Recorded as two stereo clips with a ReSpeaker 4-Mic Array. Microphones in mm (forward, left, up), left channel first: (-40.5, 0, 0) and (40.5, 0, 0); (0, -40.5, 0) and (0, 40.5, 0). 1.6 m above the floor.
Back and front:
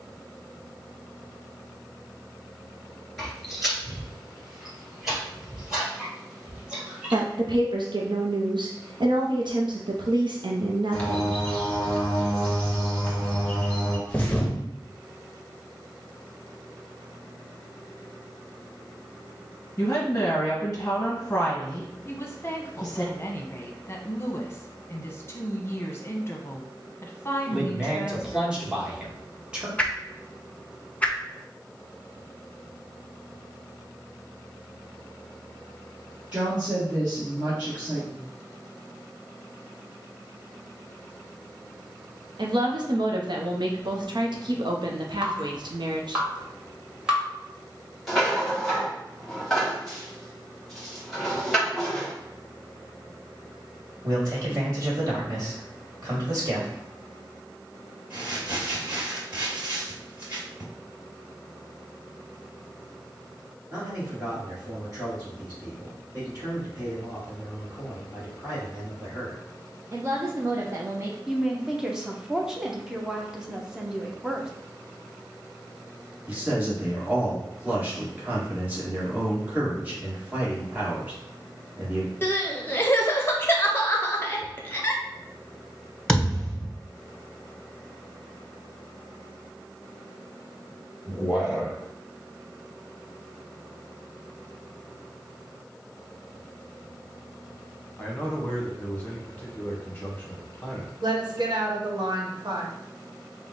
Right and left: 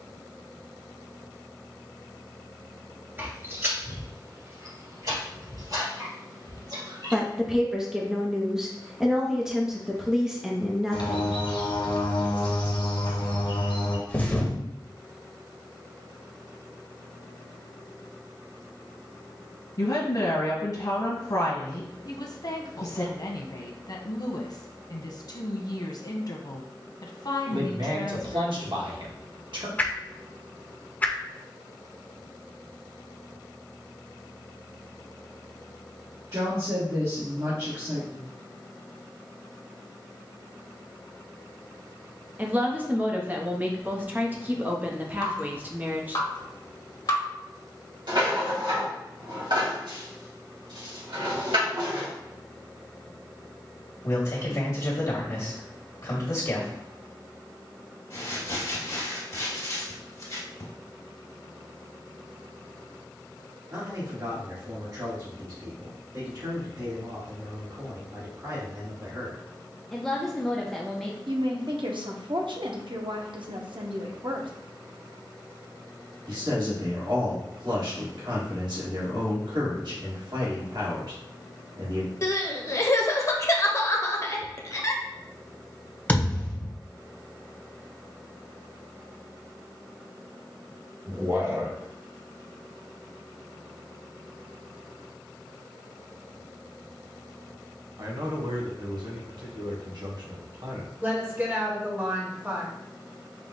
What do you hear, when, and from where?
3.2 s footsteps: 100° left, 1.7 m; by 7.2 s 75° left, 3 m
7.1 s a woman speaking: 10° left, 0.6 m
10.9 s a bird: 100° right, 1.4 m
14.1 s a thud: 130° right, 0.9 m
19.8 s a woman speaking: 115° right, 1.1 m
22.1 s a woman speaking: 120° right, 0.9 m
27.5 s a man speaking: 80° left, 1.2 m
29.8 s a whoosh: 125° right, 0.6 m
36.3 s a woman speaking: 70° left, 1.4 m
42.4 s a woman speaking: 25° left, 0.8 m
45.2 s dripping: 75° right, 1.6 m
48.1 s a rattle: 95° left, 2 m
54.0 s a man speaking: 50° right, 1.7 m
58.1 s crumpling: 60° right, 1.8 m
63.7 s a man speaking: 65° left, 1.9 m
69.9 s a woman speaking: 10° right, 0.6 m
71.3 s a woman speaking: 85° left, 0.8 m
76.3 s a man speaking: 70° left, 1.6 m
82.2 s crying: 125° right, 0.7 m
86.1 s a thud: 115° right, 1.3 m
91.1 s a man speaking: 80° left, 1.5 m
98.0 s a man speaking: 115° left, 1.3 m
101.0 s a woman speaking: 25° left, 1.2 m